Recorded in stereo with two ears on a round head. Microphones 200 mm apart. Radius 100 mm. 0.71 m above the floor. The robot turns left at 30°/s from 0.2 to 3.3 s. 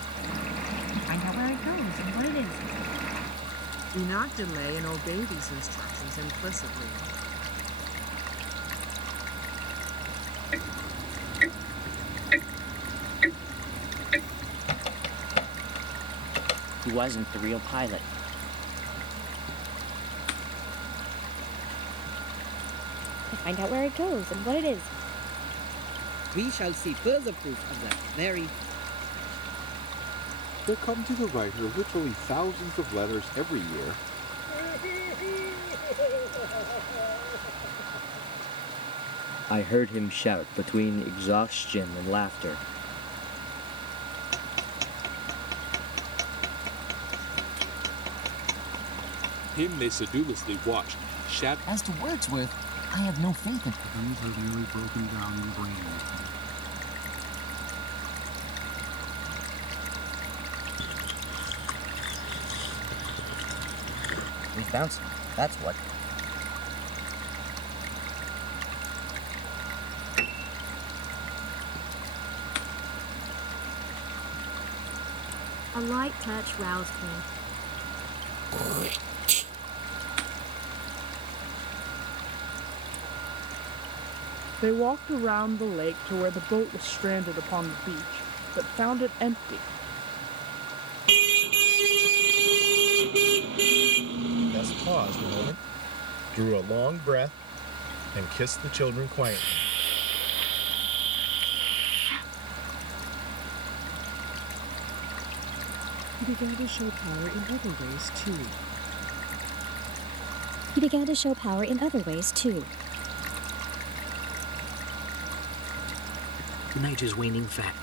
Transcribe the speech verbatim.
and find out where it goes and what it is. Do not delay and obey these instructions implicitly. He wasn't the real pilot. To find out where it goes and what it is. We shall see further proof of that very... There come to the writer literally thousands of letters every year. I heard him shout between exhaustion and laughter. Him they sedulously watched, shout... As to Wordsworth, I have no faith in... Things have nearly broken down in brain. We found some, that's what. A light touch roused me. They walked around the lake to where the boat was stranded upon the beach, but found it empty. Gus paused a moment, drew a long breath, and kissed the children quietly. He began to show power in other ways, too. He began to show power in other ways, too. The night is waning fast.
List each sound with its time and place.
0.9 s a woman speaking: 95° left; by 2.6 s 45° left
3.9 s a woman speaking: 15° left (ahead or behind)
10.5 s ticking: centre (ahead or behind)
14.7 s a squeak: 30° left (ahead or behind)
16.9 s a man speaking: 25° right (ahead or behind)
23.3 s a woman speaking: 10° right (ahead or behind)
26.4 s a man speaking: 35° right (ahead or behind)
30.7 s a man speaking: 25° left (ahead or behind)
34.5 s laughter: 45° left (ahead or behind)
39.5 s a man speaking: 35° left (ahead or behind)
44.3 s ticking: 15° right (ahead or behind)
49.5 s a man speaking: 35° right (ahead or behind)
51.7 s a man speaking: 20° left (ahead or behind)
53.8 s a man speaking: 75° right (ahead or behind)
60.8 s chewing: 60° left (ahead or behind)
64.5 s a man speaking: 15° right (ahead or behind)
70.2 s a piano: 75° right (ahead or behind)
75.7 s a woman speaking: 10° right (ahead or behind)
78.5 s throat clearing: 35° right (ahead or behind)
84.6 s a woman speaking: 25° right (ahead or behind)
91.1 s a car horn: 55° right (ahead or behind)
94.5 s a man speaking: 45° right (ahead or behind)
99.2 s a hiss: 65° right (ahead or behind)
106.2 s a woman speaking: 55° right (ahead or behind)
110.8 s a woman speaking: 25° right (ahead or behind)
116.8 s a man speaking: 65° left (ahead or behind)